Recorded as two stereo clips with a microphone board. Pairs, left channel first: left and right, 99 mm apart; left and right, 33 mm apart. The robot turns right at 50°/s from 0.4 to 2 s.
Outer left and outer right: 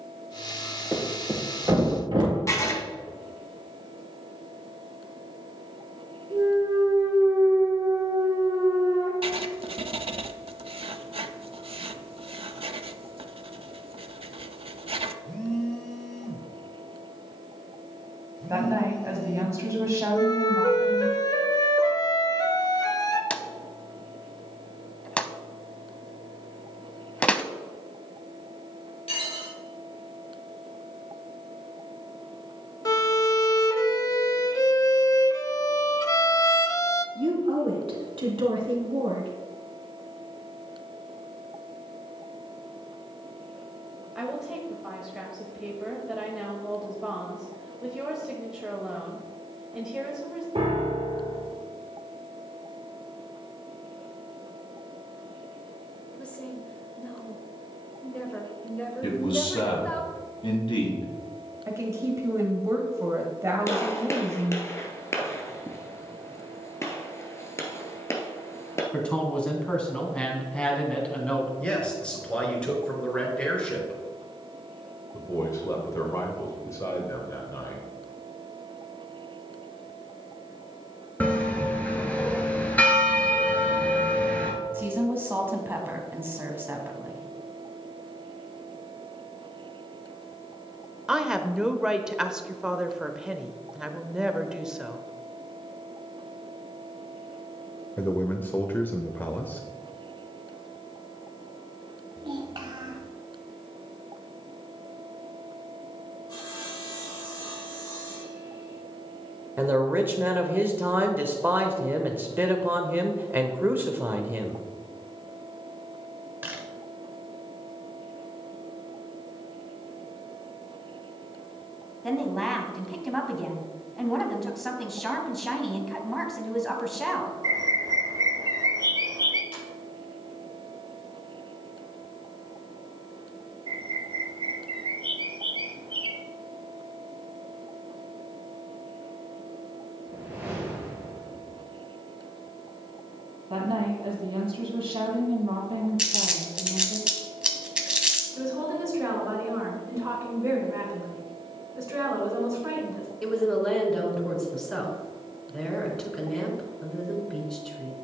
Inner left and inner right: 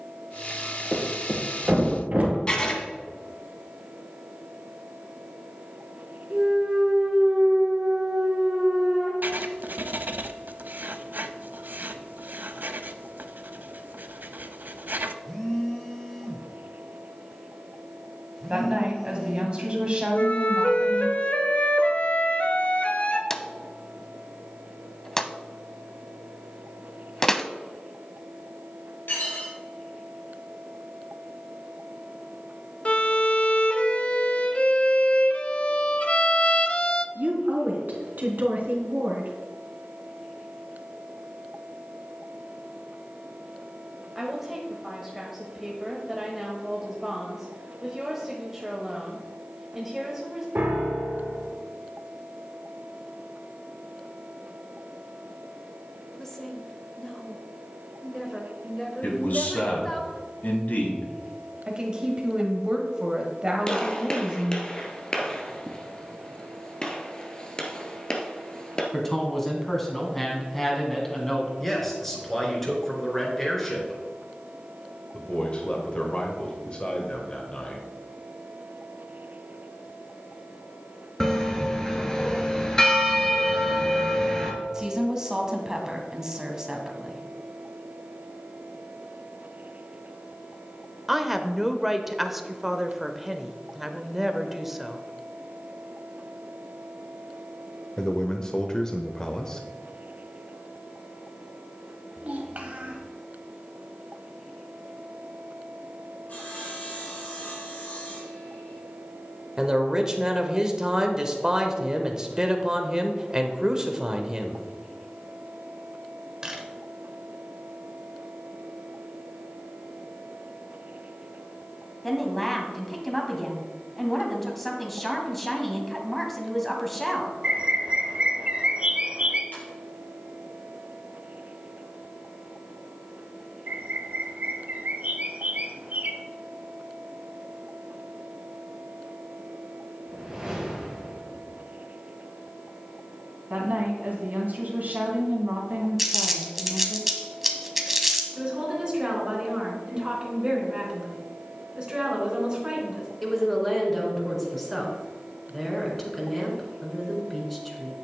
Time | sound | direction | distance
0.9 | a thud | 5° left (ahead or behind) | 2.5 m
2.5 | writing | 30° left (ahead or behind) | 1.4 m
6.3 | a clunk | 35° right (ahead or behind) | 2.5 m
9.2 | writing | 70° right (ahead or behind) | 0.5 m
15.2 | a phone buzzing | 5° left (ahead or behind) | 1.5 m
18.5 | a woman speaking | 30° right (ahead or behind) | 2 m
20.1 | a flute | 45° left (ahead or behind) | 1.0 m
23.3 | a drawer | 15° left (ahead or behind) | 0.6 m
29.1 | dishes clattering | 80° left | 3.5 m
32.9 | a violin | 35° left (ahead or behind) | 0.6 m
37.1 | a woman speaking | 65° right (ahead or behind) | 3 m
44.1 | a woman speaking | 5° right (ahead or behind) | 1.3 m
50.5 | a piano | 80° right | 3 m
56.1 | a woman speaking | 15° left (ahead or behind) | 1.1 m
59.0 | a man speaking | 55° left (ahead or behind) | 2.5 m
61.7 | a woman speaking | 30° right (ahead or behind) | 1.4 m
63.7 | a gunshot | 30° left (ahead or behind) | 1.5 m
68.9 | a man speaking | 10° left (ahead or behind) | 2.5 m
71.6 | a man speaking | 10° left (ahead or behind) | 4 m
75.1 | a man speaking | 35° left (ahead or behind) | 1.5 m
81.2 | a bell | 15° left (ahead or behind) | 1.8 m
84.7 | a woman speaking | 20° right (ahead or behind) | 2.0 m
91.1 | a woman speaking | 5° right (ahead or behind) | 0.8 m
98.0 | a man speaking | 20° left (ahead or behind) | 0.8 m
102.2 | a child speaking | 55° right (ahead or behind) | 1.1 m
106.3 | sawing | 50° left (ahead or behind) | 4.5 m
109.6 | a man speaking | 20° right (ahead or behind) | 1.0 m
116.4 | a camera shutter | 20° right (ahead or behind) | 1.6 m
122.0 | a woman speaking | centre (ahead or behind) | 1.9 m
127.4 | a bird | 35° right (ahead or behind) | 0.9 m
129.5 | a ringtone | 60° left (ahead or behind) | 5 m
133.7 | a bird | 65° right (ahead or behind) | 0.8 m
140.1 | a whoosh | 20° right (ahead or behind) | 3 m
143.5 | a woman speaking | 65° right (ahead or behind) | 3 m
146.0 | crumpling | 10° right (ahead or behind) | 1.6 m
148.3 | a woman speaking | 30° right (ahead or behind) | 3.5 m
153.2 | a woman speaking | 5° left (ahead or behind) | 3.5 m